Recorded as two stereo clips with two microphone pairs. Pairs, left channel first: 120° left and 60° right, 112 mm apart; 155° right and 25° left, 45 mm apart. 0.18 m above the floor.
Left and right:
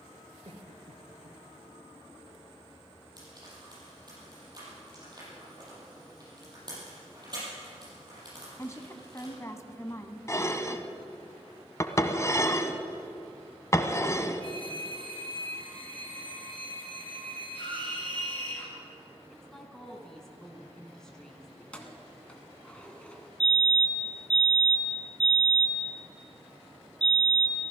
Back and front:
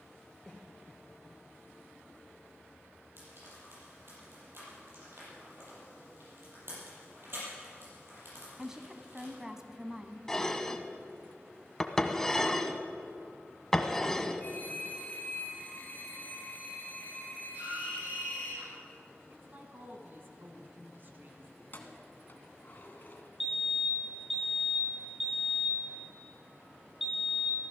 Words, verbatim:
And she kept a firm grasp of her mind. It's like all these old industries.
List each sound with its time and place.
0.5 s a cough: 75° right, 2.5 m
3.2 s frying: 5° right, 6.5 m
8.6 s a woman speaking: 95° left, 1.1 m
10.3 s dishes clattering: 145° left, 0.8 m
14.4 s a phone ringing: 95° right, 3 m
17.5 s a scream: 55° left, 4 m
19.3 s a woman speaking: 40° left, 2 m
21.6 s keys jangling: 165° right, 1.4 m
23.4 s a fire alarm: 50° right, 2.5 m